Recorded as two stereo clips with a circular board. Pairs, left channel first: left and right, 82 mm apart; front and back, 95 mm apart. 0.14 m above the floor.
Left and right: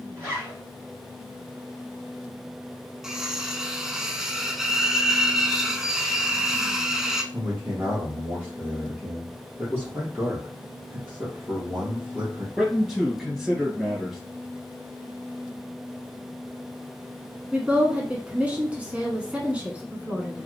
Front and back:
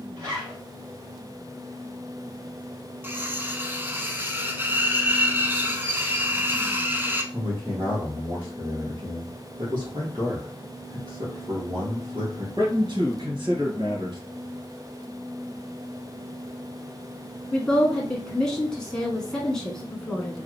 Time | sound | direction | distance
0.2 | a zipper | 145° right | 2.5 m
3.0 | cutlery clinking | 165° right | 0.6 m
7.3 | a man speaking | 150° right | 2 m
12.6 | a man speaking | 175° right | 2 m
17.5 | a woman speaking | 65° right | 1.1 m